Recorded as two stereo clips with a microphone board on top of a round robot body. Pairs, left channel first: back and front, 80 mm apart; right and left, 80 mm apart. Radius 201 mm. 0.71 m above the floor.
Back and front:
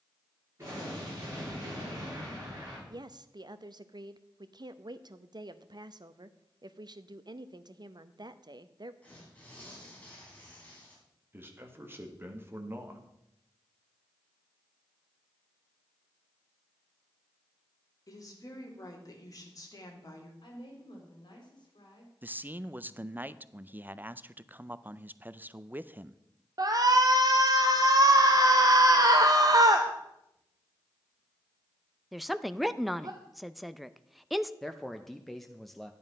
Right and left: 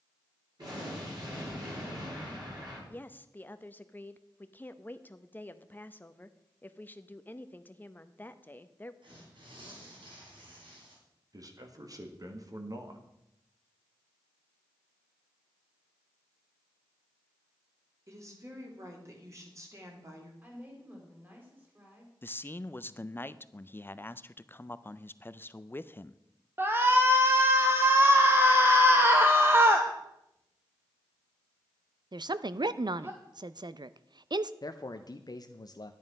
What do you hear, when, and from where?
0.6 s an explosion: 55° left, 8.5 m
2.9 s a woman speaking: 25° right, 0.8 m
9.0 s tearing paper: 105° left, 3 m
11.3 s a man speaking: 60° left, 1.9 m
18.1 s a woman speaking: 140° left, 3 m
20.4 s a woman speaking: 155° left, 3.5 m
22.2 s a man speaking: 50° right, 0.7 m
26.6 s a shout: 30° left, 1.1 m
32.1 s a woman speaking: 90° left, 0.6 m
34.6 s a man speaking: 90° right, 0.8 m